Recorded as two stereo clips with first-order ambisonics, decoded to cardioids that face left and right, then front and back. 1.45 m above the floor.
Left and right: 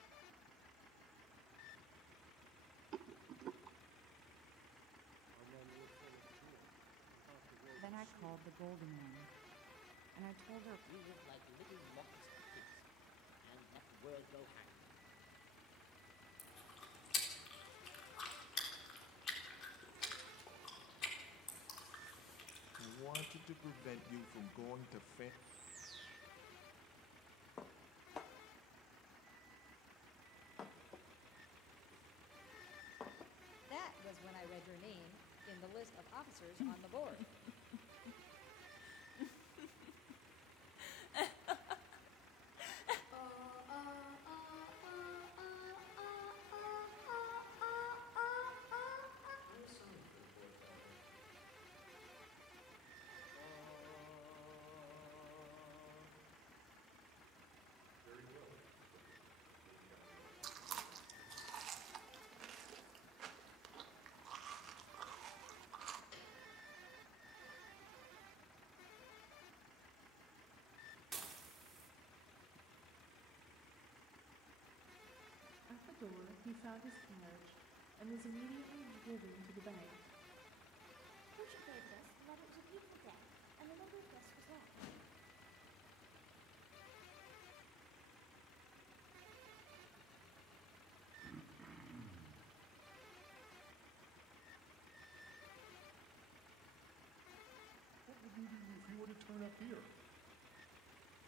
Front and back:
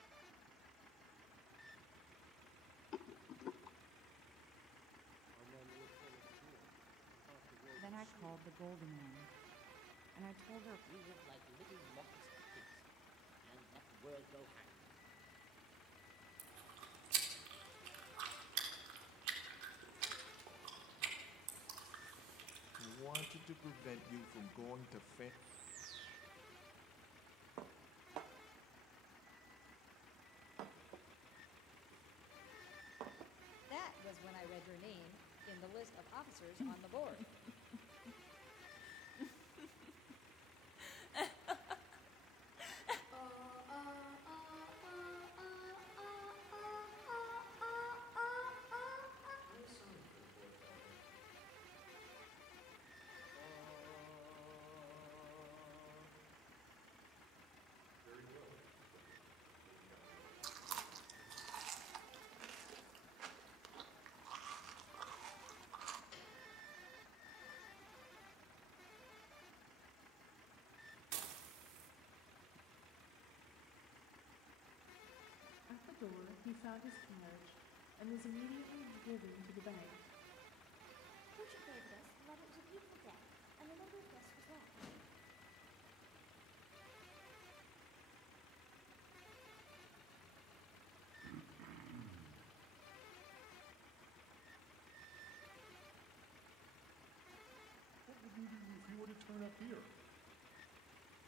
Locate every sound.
2.9 s a rattle: 50° right, 0.6 m
5.3 s a man speaking: 115° right, 1.7 m
7.8 s a woman speaking: 115° right, 0.5 m
10.9 s a man speaking: 100° left, 1.3 m
16.4 s chewing: 155° left, 3.5 m
22.8 s a man speaking: 60° left, 0.9 m
25.4 s a bird: 160° right, 1.7 m
27.6 s dishes clattering: 155° left, 0.8 m
33.7 s a woman speaking: 40° left, 1.1 m
36.6 s a giggle: 75° left, 0.6 m
43.1 s singing: 85° left, 3 m
49.5 s a man speaking: 95° left, 6.5 m
53.4 s singing: 55° left, 2.5 m
58.0 s a man speaking: 140° right, 4.5 m
60.4 s chewing: 140° right, 1.0 m
66.1 s a piano: 60° left, 5 m
71.1 s dishes clattering: 165° right, 2 m
75.7 s a woman speaking: 15° right, 2.0 m
81.4 s a woman speaking: 115° right, 2 m
84.8 s a whoosh: 80° left, 1.5 m
91.2 s throat clearing: 165° right, 1.5 m
98.1 s a man speaking: 135° right, 1.9 m